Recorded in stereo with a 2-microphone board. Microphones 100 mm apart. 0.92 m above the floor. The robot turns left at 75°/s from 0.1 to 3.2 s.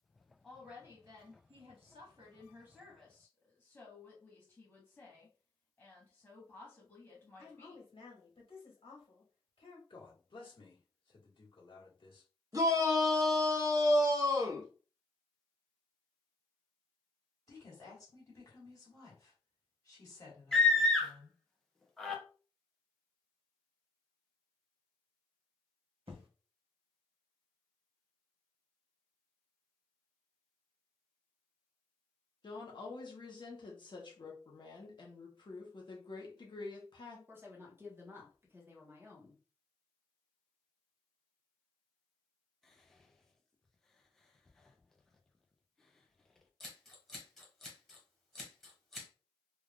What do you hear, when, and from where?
0.4 s a woman speaking: 10° left, 1.0 m; by 7.8 s 165° left, 1.0 m
7.4 s a woman speaking: 65° left (ahead or behind), 1.6 m
9.9 s a man speaking: 55° left (ahead or behind), 1.5 m
12.5 s a shout: 35° right (ahead or behind), 0.9 m
17.5 s a woman speaking: 35° left (ahead or behind), 1.6 m
20.5 s a scream: 5° left (ahead or behind), 0.7 m
26.1 s an explosion: 70° right (ahead or behind), 0.9 m
32.4 s a woman speaking: 50° left (ahead or behind), 1.0 m
37.3 s a woman speaking: 25° right (ahead or behind), 0.9 m
42.6 s whispering: 5° left (ahead or behind), 0.5 m
46.6 s scissors: centre (ahead or behind), 1.2 m